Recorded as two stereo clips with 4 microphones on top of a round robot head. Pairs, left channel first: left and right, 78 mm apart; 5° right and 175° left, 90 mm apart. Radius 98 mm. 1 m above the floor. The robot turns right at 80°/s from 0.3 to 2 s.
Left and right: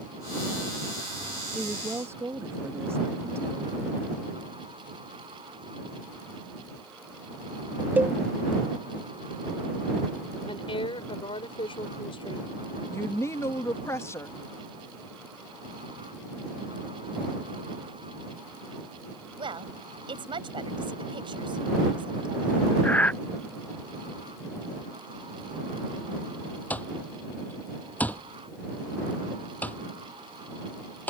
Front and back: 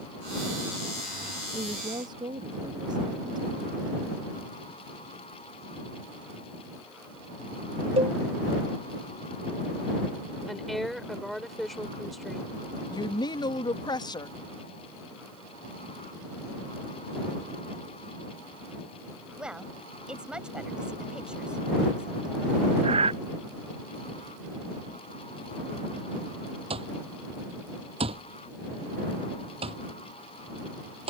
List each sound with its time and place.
1.5 s a woman speaking: straight behind; by 4.1 s 145° right
8.0 s a cowbell: 160° right
10.5 s a woman speaking: 85° left
12.9 s a woman speaking: 35° left
19.4 s a woman speaking: 100° right
22.8 s breathing: 160° left
26.7 s an alarm clock: 160° left